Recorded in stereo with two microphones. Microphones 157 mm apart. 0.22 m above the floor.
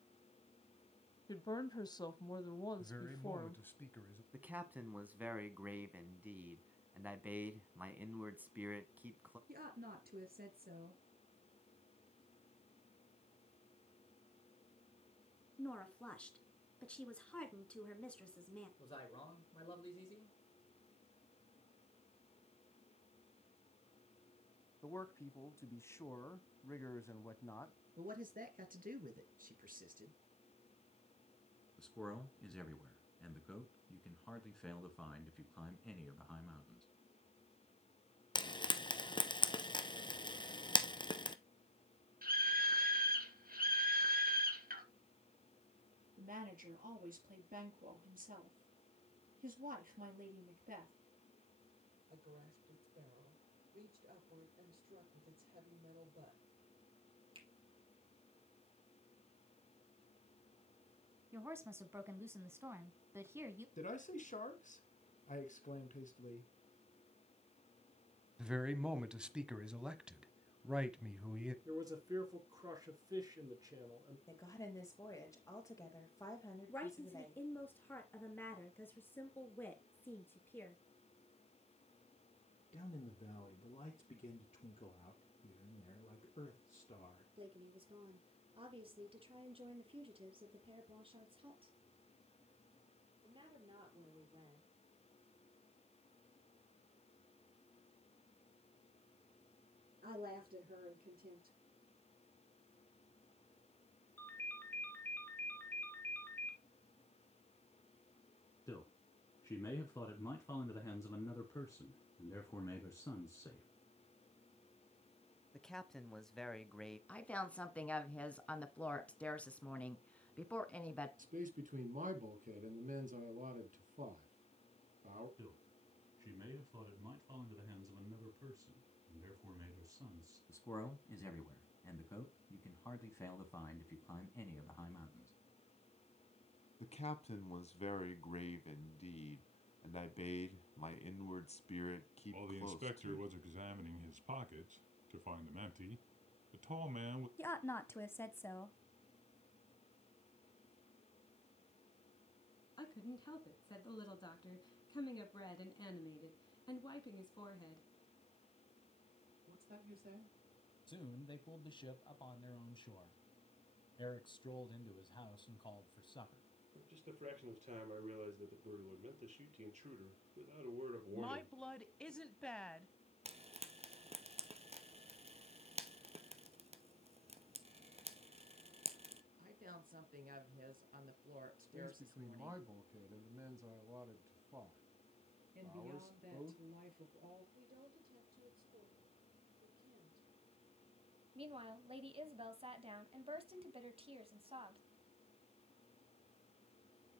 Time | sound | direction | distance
1.3 | a woman speaking | 25° left (ahead or behind) | 1.0 m
2.8 | a man speaking | 15° left (ahead or behind) | 1.4 m
4.3 | a man speaking | 10° right (ahead or behind) | 1.6 m
9.5 | a woman speaking | 70° right (ahead or behind) | 3 m
15.6 | a woman speaking | 10° left (ahead or behind) | 3 m
18.8 | a man speaking | 30° left (ahead or behind) | 3.5 m
24.8 | a man speaking | 15° left (ahead or behind) | 1.3 m
28.0 | a man speaking | 60° right (ahead or behind) | 3 m
31.8 | a man speaking | 5° left (ahead or behind) | 2.5 m
38.4 | frying | 30° left (ahead or behind) | 0.9 m
42.2 | a scream | 70° right (ahead or behind) | 4 m
46.2 | a woman speaking | 60° right (ahead or behind) | 7.5 m
52.1 | a woman speaking | 75° right (ahead or behind) | 7 m
57.4 | a finger snap | 35° right (ahead or behind) | 3.5 m
61.3 | a woman speaking | 15° right (ahead or behind) | 1.7 m
63.8 | a man speaking | 50° left (ahead or behind) | 2.5 m
68.4 | a man speaking | 5° right (ahead or behind) | 1.2 m
71.7 | a man speaking | 25° right (ahead or behind) | 4 m
74.3 | a woman speaking | 20° left (ahead or behind) | 4 m
76.7 | a woman speaking | 15° left (ahead or behind) | 3.5 m
82.7 | a man speaking | 40° left (ahead or behind) | 2.5 m
87.4 | a woman speaking | 35° right (ahead or behind) | 4.5 m
93.2 | a woman speaking | 30° right (ahead or behind) | 5 m
100.0 | a woman speaking | 70° right (ahead or behind) | 6 m
104.2 | a ringtone | 10° left (ahead or behind) | 2.0 m
108.7 | a man speaking | 20° left (ahead or behind) | 2.0 m
115.5 | a man speaking | 5° left (ahead or behind) | 1.1 m
117.1 | a woman speaking | 10° left (ahead or behind) | 1.8 m
121.2 | a man speaking | 55° right (ahead or behind) | 3 m
125.4 | a man speaking | 25° right (ahead or behind) | 5 m
130.5 | a man speaking | 20° left (ahead or behind) | 2 m
136.8 | a man speaking | 45° left (ahead or behind) | 1.3 m
142.3 | a man speaking | 50° right (ahead or behind) | 1.5 m
147.4 | a woman speaking | 15° left (ahead or behind) | 1.4 m
152.8 | a woman speaking | 30° left (ahead or behind) | 2.5 m
159.5 | a man speaking | 80° right | 6 m
160.9 | a man speaking | 30° left (ahead or behind) | 1.4 m
166.8 | a man speaking | 50° right (ahead or behind) | 5 m
171.1 | a woman speaking | 5° left (ahead or behind) | 1.1 m
173.2 | frying | 40° right (ahead or behind) | 0.9 m
179.4 | a woman speaking | 65° right (ahead or behind) | 2 m
181.6 | a man speaking | 20° right (ahead or behind) | 1.7 m
185.6 | a woman speaking | 65° right (ahead or behind) | 4.5 m
187.5 | a woman speaking | 70° right (ahead or behind) | 7 m
191.3 | a woman speaking | 35° right (ahead or behind) | 1.7 m